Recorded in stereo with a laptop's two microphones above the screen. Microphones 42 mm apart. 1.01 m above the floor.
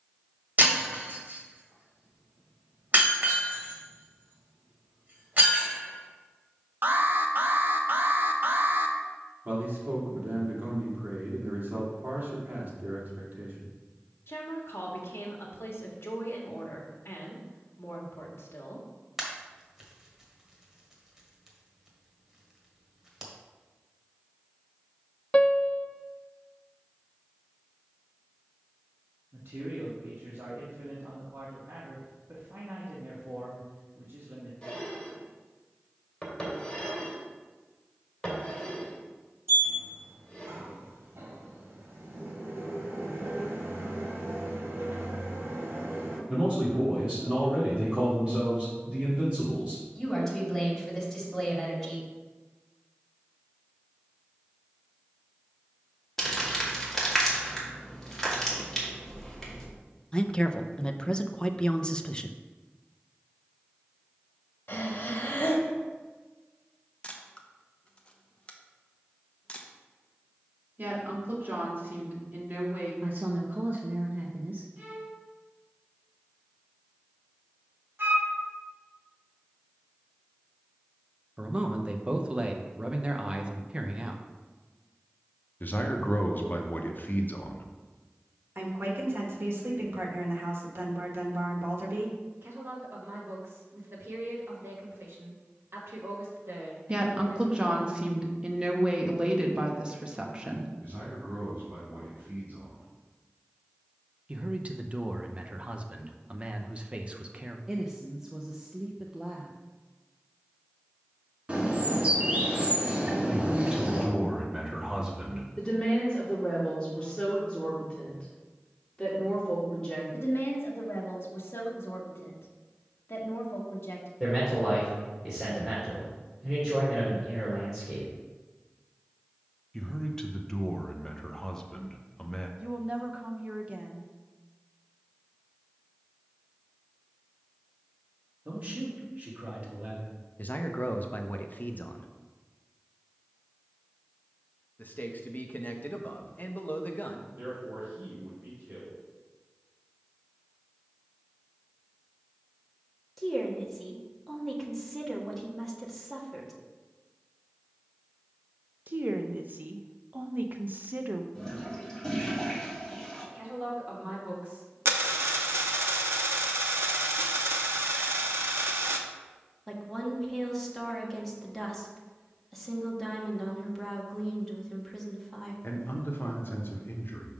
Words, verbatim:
While he spoke, Madame de Gondi prayed, and the result far surpassed their expectation. Shamrock Hall became a place of joy and order, and, more important still, Material creatures are infinite on the part of matter, but finite in their form, which is limited. They're mostly boys, and already they call themselves the Invincibles. You are to be blamed for this display of energy. I am careful, and at present quite beyond suspicion. Yet Uncle John seemed in no way. I saw no cause for their unhappiness. For a moment they both lay, rubbing their eyes and peering out. Desire grows by what it feeds on. I'm quite content to be a sleeping partner in the house of Dunbar, Dunbar, and Balderby. Catalogue of my books with the period of their completion up to August third. Yet Uncle John seemed in no way elated by this reception. Desire grows by what it feeds on. She hurried to the door and met her husband, a man whose face was careful. Innocence was asleep at last. She hurried to the door and met her husband. The demands of the rebels were so exorbitant that Norfolk rejected. The demands of the rebels were so exorbitant that Norfolk rejected. Their mental life is sentimental, an enjoyment of an inner landscape. She hurried to the door and met her husband, a man. You will never come here again. Don't shoot, she cried to the latter. Desire grows by what it feeds on. The stakes to be connected above and below the gun. Therefore he would be killed. Dear Lizzie, only consider what he must have suffered. Dear Lizzie, only consider. Catalogue of my books. Like one pale star against the dusk, a single diamond on her brow gleamed with imprisoned fire. An undefined sense of injury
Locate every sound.
0.6 s breaking glass: 40° right (ahead or behind), 2 m
6.8 s an alarm: 50° right (ahead or behind), 0.5 m
9.4 s a man speaking: 50° right (ahead or behind), 2.5 m
14.3 s a woman speaking: 75° left (ahead or behind), 1.5 m
19.2 s a pop: 10° right (ahead or behind), 1.6 m
25.3 s a piano: 25° left (ahead or behind), 0.5 m
29.3 s a man speaking: 60° right (ahead or behind), 1.5 m
34.6 s dishes clattering: 15° left (ahead or behind), 2.5 m
39.5 s a sliding door: 75° right (ahead or behind), 1.8 m
46.3 s a man speaking: 25° right (ahead or behind), 2.5 m
49.9 s a woman speaking: 5° left (ahead or behind), 3 m
56.2 s crumpling: 5° left (ahead or behind), 2 m
60.1 s a woman speaking: 20° left (ahead or behind), 0.6 m
64.7 s breathing: 55° left (ahead or behind), 0.9 m
67.0 s a camera shutter: 25° left (ahead or behind), 0.8 m
70.8 s a woman speaking: 50° right (ahead or behind), 2.5 m
73.0 s a woman speaking: 45° right (ahead or behind), 0.6 m
74.8 s a violin: 40° right (ahead or behind), 2.5 m
78.0 s a flute: 55° right (ahead or behind), 2.5 m
81.4 s a man speaking: 25° right (ahead or behind), 0.8 m
85.6 s a man speaking: 45° left (ahead or behind), 0.7 m
88.5 s a woman speaking: 65° right (ahead or behind), 1.4 m
92.4 s a woman speaking: 70° right (ahead or behind), 1.6 m
96.9 s a woman speaking: 25° right (ahead or behind), 1.0 m
100.8 s a man speaking: 60° right (ahead or behind), 2.5 m
104.3 s a man speaking: 30° right (ahead or behind), 0.7 m
107.7 s a woman speaking: 15° right (ahead or behind), 0.7 m
111.5 s a bird: 30° right (ahead or behind), 1.8 m
113.3 s a man speaking: 20° right (ahead or behind), 2.5 m
115.6 s a woman speaking: 5° left (ahead or behind), 2.5 m
120.1 s a woman speaking: 70° left (ahead or behind), 1.2 m
124.2 s a man speaking: 10° right (ahead or behind), 2.5 m
129.7 s a man speaking: 10° left (ahead or behind), 0.6 m
132.6 s a woman speaking: 35° right (ahead or behind), 0.8 m
138.4 s a man speaking: 35° right (ahead or behind), 2.5 m
140.4 s a man speaking: 40° left (ahead or behind), 0.6 m
144.8 s a man speaking: 40° left (ahead or behind), 0.9 m
147.4 s a man speaking: 60° right (ahead or behind), 2.5 m
153.2 s a woman speaking: centre (ahead or behind), 1.5 m
158.9 s a woman speaking: 45° right (ahead or behind), 0.5 m
161.3 s a toilet flushing: 10° left (ahead or behind), 2.5 m
163.3 s a woman speaking: 30° right (ahead or behind), 3 m
164.8 s a dropped coin: 70° right (ahead or behind), 0.7 m
169.7 s a woman speaking: centre (ahead or behind), 1.8 m
175.6 s a man speaking: 55° left (ahead or behind), 1.0 m